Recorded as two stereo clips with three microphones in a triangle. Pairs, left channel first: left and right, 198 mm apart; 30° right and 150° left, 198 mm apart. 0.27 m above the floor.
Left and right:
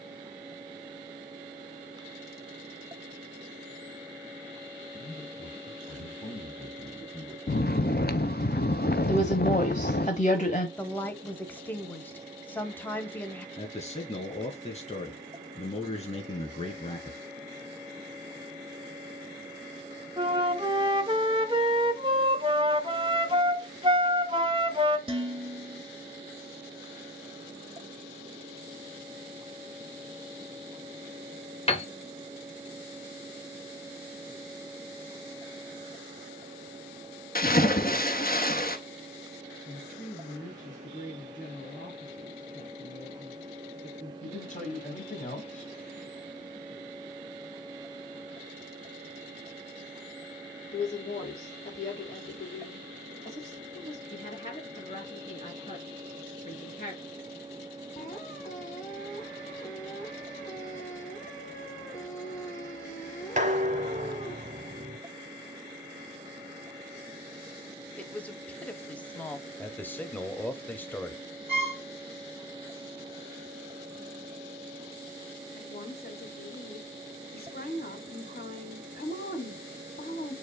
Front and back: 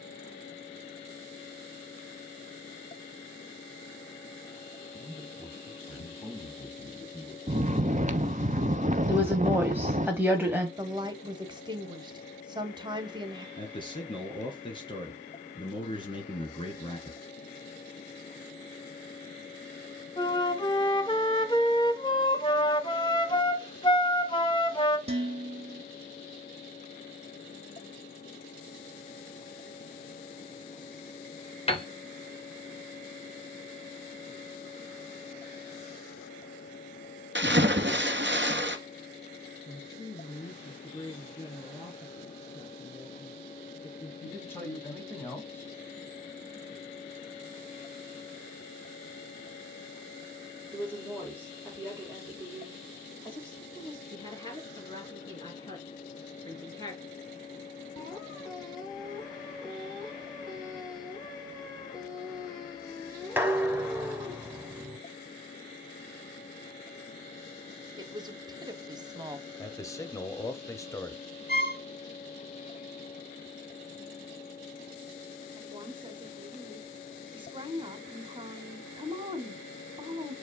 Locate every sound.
4.9 s a man speaking: 55° left, 4 m; by 7.4 s 25° left, 1.8 m
7.5 s snoring: 110° left, 0.6 m
9.1 s a woman speaking: 75° left, 1.1 m
10.8 s a woman speaking: 155° left, 1.2 m
13.6 s a man speaking: 35° left, 2.5 m
20.2 s a flute: 65° right, 1.0 m
25.1 s dishes clattering: 150° right, 2 m
31.7 s a piano: 30° left, 1.0 m
37.4 s a splash: 130° left, 1.0 m
39.6 s a woman speaking: 40° left, 4 m
44.2 s a man speaking: 45° left, 2.5 m
50.7 s a woman speaking: 50° left, 4.5 m
54.1 s a woman speaking: 40° left, 4 m
58.0 s a squeak: 40° left, 2.5 m
63.4 s dishes clattering: 130° right, 1.0 m
68.0 s a woman speaking: 160° left, 0.9 m
69.6 s a man speaking: 20° left, 0.9 m
71.5 s a violin: 170° right, 2.5 m
75.6 s a woman speaking: 95° left, 1.9 m